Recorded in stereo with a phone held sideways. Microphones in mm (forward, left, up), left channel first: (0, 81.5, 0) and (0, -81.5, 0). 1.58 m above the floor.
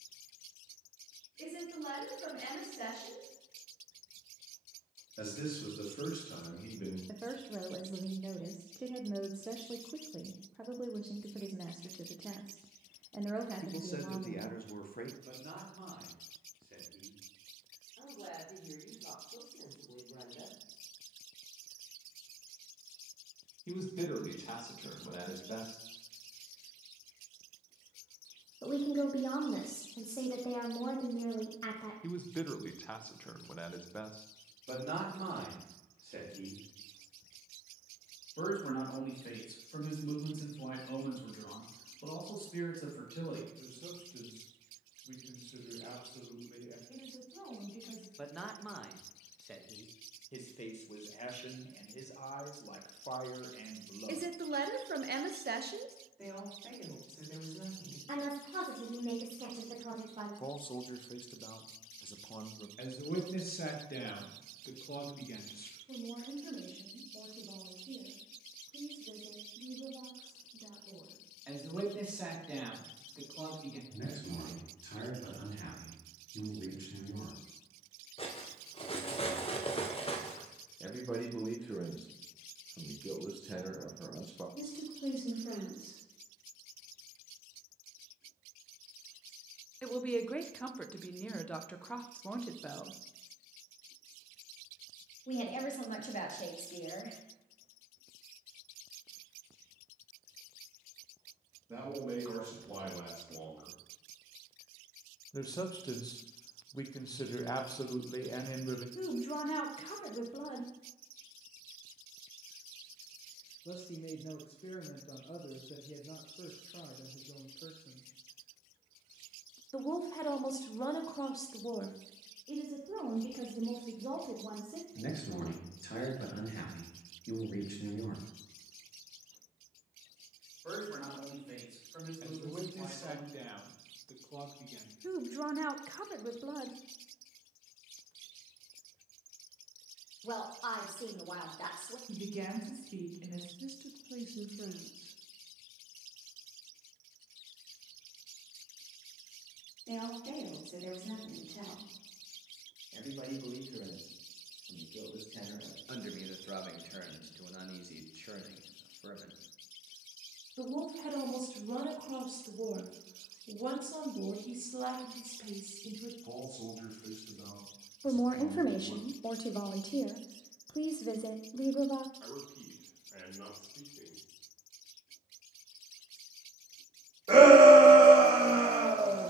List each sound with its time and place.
1.4 s a woman speaking: 85° left, 3.5 m
5.2 s a man speaking: 65° left (ahead or behind), 1.5 m
7.1 s a woman speaking: 5° right (ahead or behind), 0.6 m
13.6 s a man speaking: 65° left (ahead or behind), 0.7 m
15.2 s a man speaking: 65° right (ahead or behind), 1.6 m
18.0 s a woman speaking: 80° left, 3 m
23.7 s a man speaking: 45° left (ahead or behind), 1.5 m
28.6 s a woman speaking: 20° left (ahead or behind), 0.7 m
32.0 s a man speaking: 10° left (ahead or behind), 0.6 m
34.7 s a man speaking: 70° right (ahead or behind), 2.5 m
38.4 s a man speaking: 60° left (ahead or behind), 1.7 m
43.6 s a man speaking: 65° right (ahead or behind), 1.8 m
46.9 s a woman speaking: 15° right (ahead or behind), 4 m
48.2 s a man speaking: centre (ahead or behind), 0.9 m
50.3 s a man speaking: 45° left (ahead or behind), 0.9 m
54.1 s a woman speaking: 80° right, 0.7 m
56.2 s a woman speaking: 5° right (ahead or behind), 4 m
58.1 s a woman speaking: 40° right (ahead or behind), 1.4 m
60.4 s a man speaking: 30° left (ahead or behind), 0.6 m
62.8 s a man speaking: 70° left (ahead or behind), 1.0 m
65.9 s a woman speaking: 35° right (ahead or behind), 1.8 m
71.5 s a man speaking: 10° right (ahead or behind), 2.5 m
73.9 s a man speaking: 85° left, 4 m
78.2 s cutlery clinking: 35° left (ahead or behind), 0.8 m
80.8 s a man speaking: 5° right (ahead or behind), 0.7 m
84.6 s a woman speaking: 65° left (ahead or behind), 2.5 m
89.8 s a woman speaking: 5° left (ahead or behind), 0.6 m
95.3 s a woman speaking: 50° left (ahead or behind), 1.2 m
101.7 s a man speaking: 20° right (ahead or behind), 1.9 m
105.3 s a man speaking: 25° left (ahead or behind), 0.7 m
109.0 s a woman speaking: 40° left (ahead or behind), 1.1 m
113.7 s a man speaking: 35° left (ahead or behind), 0.6 m
119.7 s a woman speaking: 20° left (ahead or behind), 0.7 m
122.5 s a woman speaking: 35° right (ahead or behind), 0.9 m
125.0 s a man speaking: 75° left (ahead or behind), 1.4 m
130.6 s a man speaking: 5° right (ahead or behind), 3.5 m
132.2 s a man speaking: 15° right (ahead or behind), 1.0 m
135.0 s a woman speaking: 20° right (ahead or behind), 0.6 m
140.2 s a woman speaking: 30° left (ahead or behind), 1.2 m
142.1 s a woman speaking: 70° right (ahead or behind), 1.6 m
143.6 s a woman speaking: 75° right (ahead or behind), 0.6 m
149.9 s a woman speaking: 80° right, 4 m
152.9 s a man speaking: 55° right (ahead or behind), 1.8 m
155.9 s a man speaking: 75° right (ahead or behind), 0.8 m
160.6 s a woman speaking: 55° right (ahead or behind), 1.5 m
166.2 s a man speaking: 60° right (ahead or behind), 3 m
168.0 s a woman speaking: 25° left (ahead or behind), 0.6 m
172.2 s a man speaking: 15° right (ahead or behind), 1.3 m
177.3 s a shout: 35° right (ahead or behind), 1.8 m